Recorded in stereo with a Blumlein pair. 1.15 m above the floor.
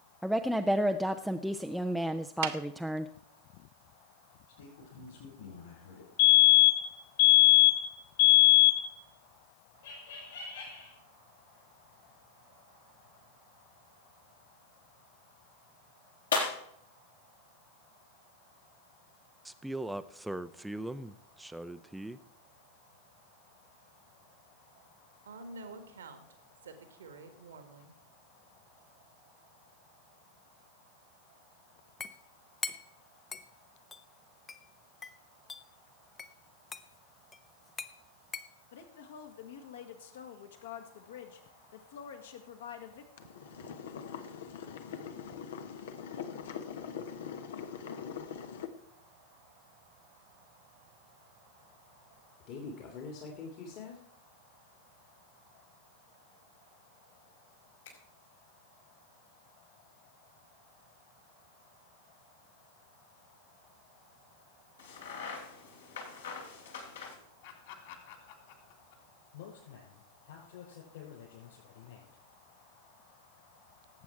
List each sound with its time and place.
0.2 s a woman speaking: 5° right, 0.5 m
2.4 s a snare drum: 55° right, 0.9 m
4.5 s a man speaking: 60° left, 4.5 m
6.2 s a fire alarm: 50° left, 3.5 m
9.8 s laughter: 55° left, 4 m
16.3 s breaking glass: 70° left, 3.5 m
19.4 s a man speaking: 5° right, 0.7 m
25.2 s a woman speaking: 65° right, 1.7 m
32.0 s a clink: 15° left, 0.7 m
38.7 s a woman speaking: 60° left, 2.0 m
43.2 s boiling: 60° left, 1.1 m
52.4 s a woman speaking: 40° left, 2 m
57.9 s a finger snap: 65° left, 4 m
64.8 s a crack: 65° left, 2.5 m
67.4 s laughter: 50° left, 3.5 m
69.3 s a man speaking: 55° left, 5.5 m